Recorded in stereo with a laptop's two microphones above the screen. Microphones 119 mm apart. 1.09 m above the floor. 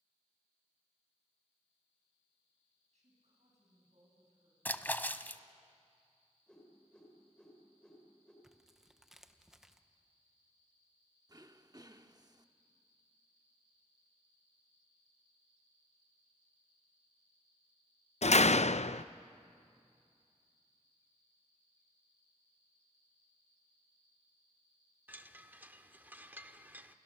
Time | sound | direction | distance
2.9 | a woman speaking | 65° right (ahead or behind) | 9 m
4.7 | a splash | 15° left (ahead or behind) | 1.0 m
6.5 | a whoosh | 5° left (ahead or behind) | 3.5 m
8.4 | tearing paper | 5° right (ahead or behind) | 0.8 m
11.3 | throat clearing | 35° right (ahead or behind) | 0.8 m
18.2 | a door slam | 65° left (ahead or behind) | 0.5 m
25.1 | a chime | 15° right (ahead or behind) | 1.1 m